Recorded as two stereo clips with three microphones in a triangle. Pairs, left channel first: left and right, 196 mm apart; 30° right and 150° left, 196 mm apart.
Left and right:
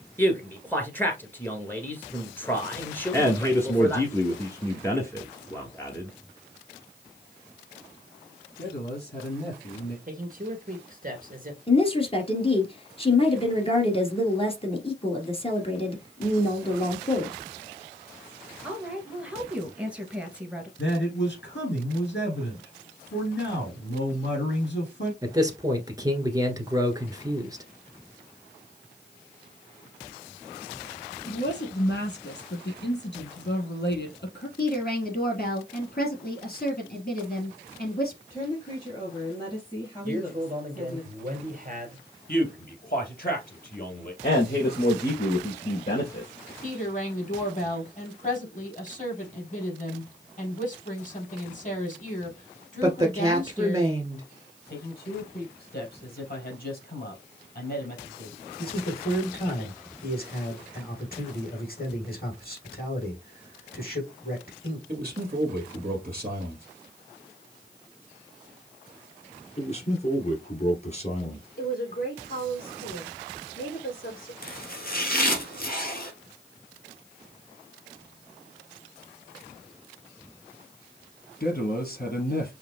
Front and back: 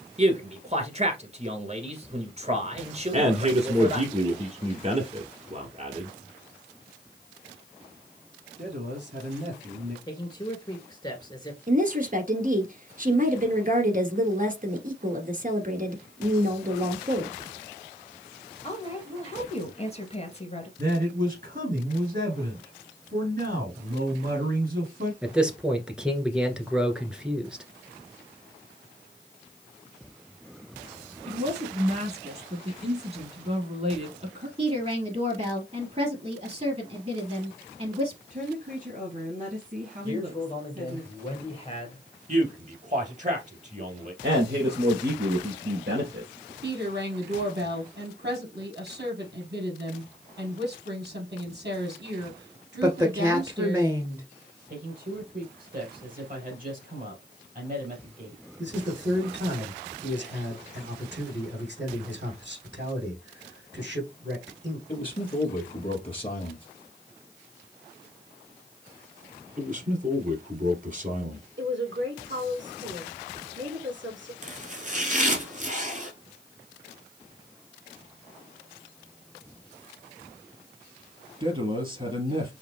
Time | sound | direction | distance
0.2 | a man speaking | 160° left | 1.5 m
3.1 | a man speaking | 155° left | 1.2 m
8.6 | a man speaking | 110° left | 3 m
10.1 | a man speaking | 85° right | 2.5 m
11.7 | a woman speaking | 135° left | 1.6 m
18.6 | a woman speaking | 10° right | 1.7 m
20.8 | a man speaking | 115° left | 4 m
25.2 | a man speaking | 130° right | 1.2 m
31.3 | a woman speaking | 100° left | 2.5 m
34.6 | a woman speaking | 100° left | 2.5 m
38.3 | a woman speaking | 145° left | 2.5 m
40.0 | a man speaking | 75° right | 2 m
42.3 | a man speaking | 110° left | 2.5 m
44.2 | a man speaking | 125° left | 3 m
46.6 | a woman speaking | 135° left | 3 m
52.8 | a woman speaking | 145° right | 1.2 m
54.7 | a man speaking | 115° left | 3 m
58.6 | a man speaking | 130° left | 3.5 m
64.9 | a man speaking | 75° right | 1.8 m
69.6 | a man speaking | 125° left | 2.5 m
71.6 | a woman speaking | 135° left | 3.5 m
74.4 | chopping | 110° left | 1.6 m
81.4 | a man speaking | 95° left | 2 m